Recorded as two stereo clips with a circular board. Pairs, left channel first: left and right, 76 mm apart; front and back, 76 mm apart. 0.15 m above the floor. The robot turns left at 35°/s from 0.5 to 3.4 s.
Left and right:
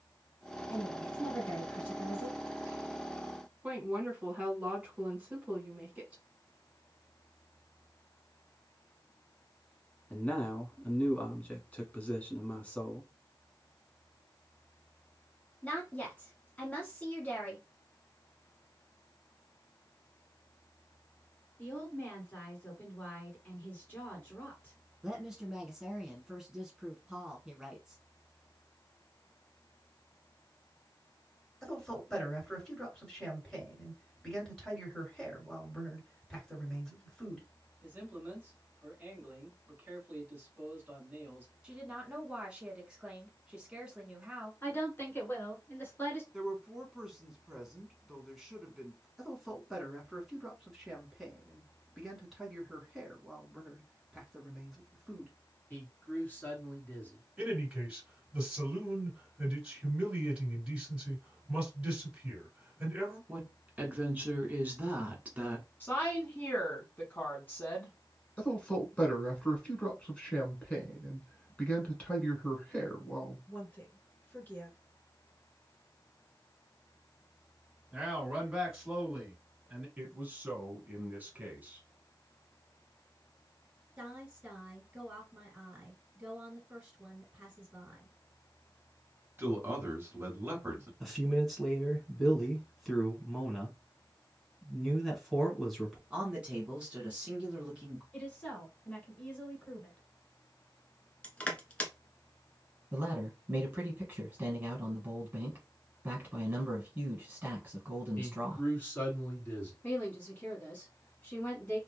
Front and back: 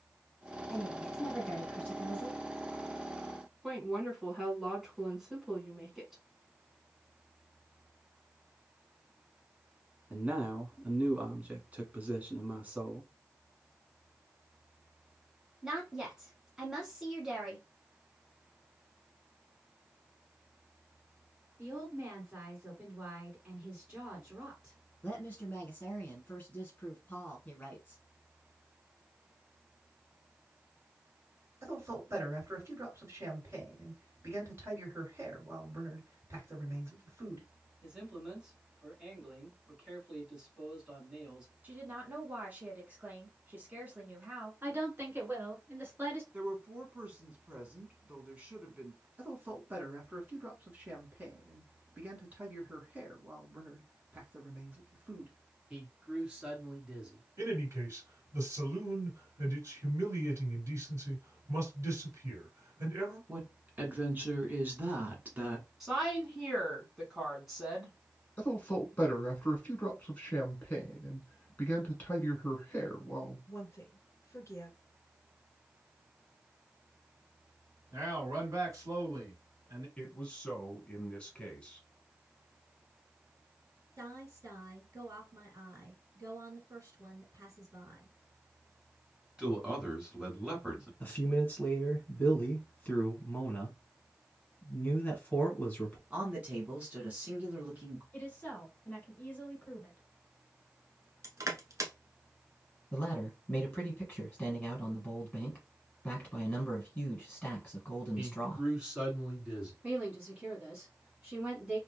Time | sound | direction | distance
0.7 | a woman speaking | 105° left | 1.1 m
3.6 | a woman speaking | 105° right | 1.3 m
10.1 | a man speaking | 140° left | 1.1 m
15.6 | a woman speaking | 115° left | 1.0 m
21.6 | a woman speaking | 125° left | 1.8 m
25.0 | a woman speaking | 15° right | 1.3 m
31.6 | a man speaking | 175° left | 2.0 m
37.8 | a man speaking | 115° right | 1.7 m
41.6 | a woman speaking | 150° right | 1.1 m
44.6 | a woman speaking | 135° left | 1.4 m
46.3 | a woman speaking | 160° right | 1.1 m
49.2 | a man speaking | 170° right | 1.2 m
55.7 | a man speaking | 120° left | 1.6 m
57.4 | a man speaking | 160° right | 2 m
63.3 | a woman speaking | 140° right | 1.1 m
65.8 | a woman speaking | 100° left | 1.1 m
68.4 | a man speaking | 35° left | 1.1 m
73.5 | a woman speaking | 35° left | 1.8 m
77.9 | a man speaking | 170° right | 2 m
80.0 | a man speaking | 60° right | 1.1 m
84.0 | a woman speaking | 160° right | 2 m
89.4 | a man speaking | 110° right | 1.6 m
91.0 | a man speaking | 5° left | 1.3 m
96.1 | a man speaking | 140° right | 1.1 m
98.1 | a woman speaking | 40° left | 1.2 m
101.2 | crushing | 155° left | 0.8 m
102.9 | a man speaking | 60° right | 1.1 m
108.2 | a man speaking | 120° left | 1.7 m
109.8 | a woman speaking | 130° left | 1.3 m